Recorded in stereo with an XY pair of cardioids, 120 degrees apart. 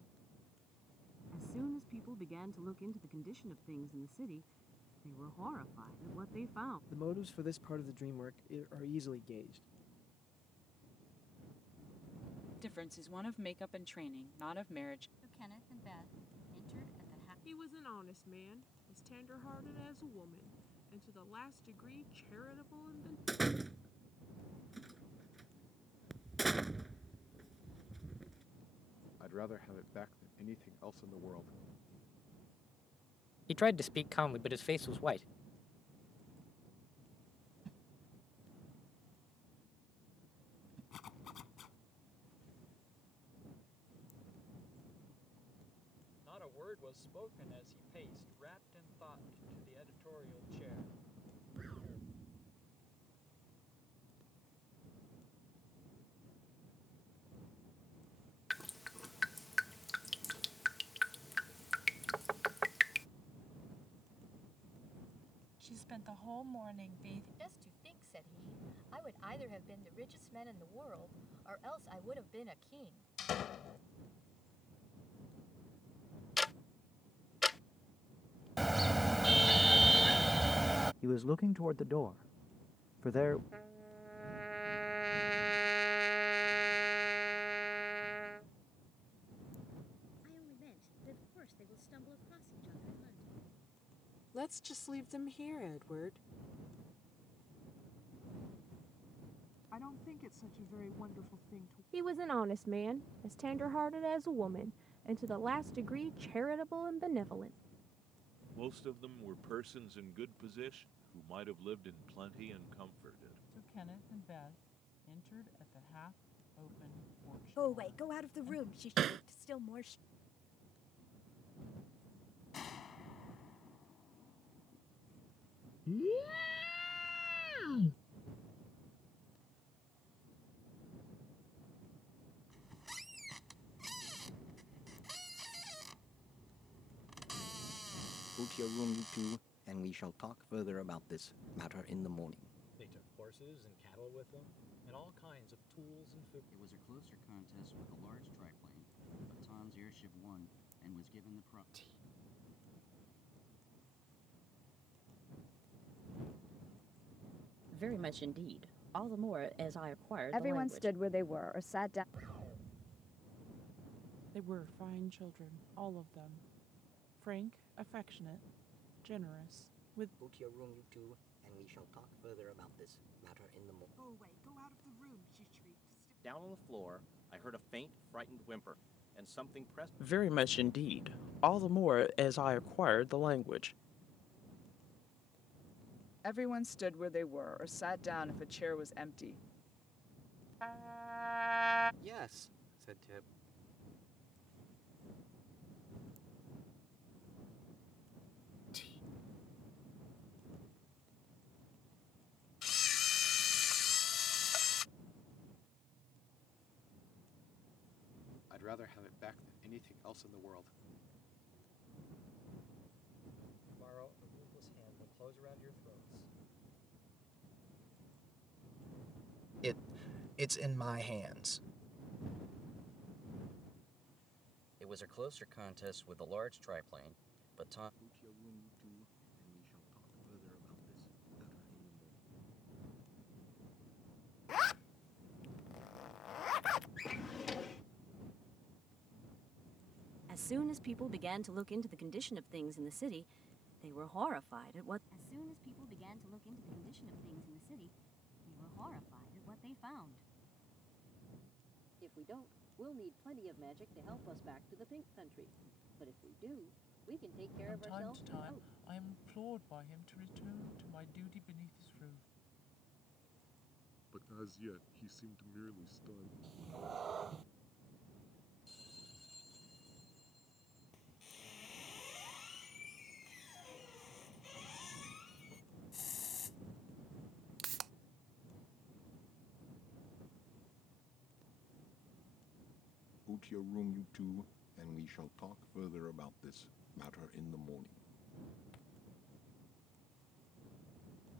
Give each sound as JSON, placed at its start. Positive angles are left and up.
{"t": 1.3, "sound": "a woman speaking", "azimuth_deg": -5}
{"t": 6.9, "sound": "a man speaking", "azimuth_deg": 50}
{"t": 12.6, "sound": "a woman speaking", "azimuth_deg": 15}
{"t": 15.2, "sound": "a woman speaking", "azimuth_deg": 10}
{"t": 17.4, "sound": "a woman speaking", "azimuth_deg": 30}
{"t": 23.3, "sound": "a door slam", "azimuth_deg": -10}
{"t": 29.2, "sound": "a man speaking", "azimuth_deg": 60}
{"t": 33.5, "sound": "a man speaking", "azimuth_deg": 35}
{"t": 37.6, "sound": "a whoosh", "azimuth_deg": -30}
{"t": 40.9, "sound": "a zipper", "azimuth_deg": 55}
{"t": 46.2, "sound": "a man speaking", "azimuth_deg": 10}
{"t": 51.6, "sound": "an explosion", "azimuth_deg": -20}
{"t": 58.5, "sound": "dripping", "azimuth_deg": 10}
{"t": 62.1, "sound": "knocking", "azimuth_deg": -10}
{"t": 65.6, "sound": "a woman speaking", "azimuth_deg": -25}
{"t": 67.4, "sound": "a woman speaking", "azimuth_deg": -5}
{"t": 73.2, "sound": "a door slam", "azimuth_deg": 55}
{"t": 76.4, "sound": "ticking", "azimuth_deg": 20}
{"t": 78.6, "sound": "a car horn", "azimuth_deg": -5}
{"t": 81.0, "sound": "a man speaking", "azimuth_deg": 20}
{"t": 83.5, "sound": "a trumpet", "azimuth_deg": -10}
{"t": 90.2, "sound": "a woman speaking", "azimuth_deg": 55}
{"t": 94.3, "sound": "a woman speaking", "azimuth_deg": 25}
{"t": 99.7, "sound": "a woman speaking", "azimuth_deg": 30}
{"t": 101.9, "sound": "a woman speaking", "azimuth_deg": -30}
{"t": 108.5, "sound": "a man speaking", "azimuth_deg": -65}
{"t": 113.5, "sound": "a woman speaking", "azimuth_deg": 45}
{"t": 117.6, "sound": "a woman speaking", "azimuth_deg": 65}
{"t": 119.0, "sound": "hammering", "azimuth_deg": -50}
{"t": 122.5, "sound": "a gunshot", "azimuth_deg": 45}
{"t": 125.9, "sound": "a scream", "azimuth_deg": 25}
{"t": 132.5, "sound": "a squeak", "azimuth_deg": 0}
{"t": 138.4, "sound": "a man speaking", "azimuth_deg": 40}
{"t": 142.8, "sound": "a man speaking", "azimuth_deg": 40}
{"t": 146.5, "sound": "a man speaking", "azimuth_deg": 55}
{"t": 151.7, "sound": "whispering", "azimuth_deg": -50}
{"t": 157.7, "sound": "a woman speaking", "azimuth_deg": -40}
{"t": 160.3, "sound": "a woman speaking", "azimuth_deg": 15}
{"t": 162.1, "sound": "an explosion", "azimuth_deg": -30}
{"t": 164.3, "sound": "a woman speaking", "azimuth_deg": -65}
{"t": 170.2, "sound": "a man speaking", "azimuth_deg": -70}
{"t": 174.0, "sound": "a woman speaking", "azimuth_deg": -10}
{"t": 176.2, "sound": "a man speaking", "azimuth_deg": 5}
{"t": 180.0, "sound": "a woman speaking", "azimuth_deg": 65}
{"t": 186.2, "sound": "a woman speaking", "azimuth_deg": 30}
{"t": 190.6, "sound": "a trumpet", "azimuth_deg": -5}
{"t": 192.0, "sound": "a man speaking", "azimuth_deg": -50}
{"t": 198.7, "sound": "whispering", "azimuth_deg": 55}
{"t": 202.6, "sound": "a camera shutter", "azimuth_deg": 55}
{"t": 208.5, "sound": "a man speaking", "azimuth_deg": 70}
{"t": 213.8, "sound": "a man speaking", "azimuth_deg": 60}
{"t": 219.6, "sound": "a man speaking", "azimuth_deg": -10}
{"t": 224.8, "sound": "a man speaking", "azimuth_deg": -30}
{"t": 228.0, "sound": "a man speaking", "azimuth_deg": -10}
{"t": 234.5, "sound": "a zipper", "azimuth_deg": 60}
{"t": 237.0, "sound": "a drawer", "azimuth_deg": 40}
{"t": 240.3, "sound": "a woman speaking", "azimuth_deg": -30}
{"t": 245.1, "sound": "a woman speaking", "azimuth_deg": 5}
{"t": 252.0, "sound": "a woman speaking", "azimuth_deg": -25}
{"t": 257.7, "sound": "a woman speaking", "azimuth_deg": 65}
{"t": 264.1, "sound": "a man speaking", "azimuth_deg": 10}
{"t": 266.4, "sound": "a cat meowing", "azimuth_deg": -35}
{"t": 268.7, "sound": "a bell", "azimuth_deg": 10}
{"t": 270.9, "sound": "a squeak", "azimuth_deg": 40}
{"t": 275.9, "sound": "a hiss", "azimuth_deg": 40}
{"t": 277.6, "sound": "a pop", "azimuth_deg": -50}
{"t": 283.3, "sound": "a man speaking", "azimuth_deg": 65}
{"t": 288.7, "sound": "a thud", "azimuth_deg": 60}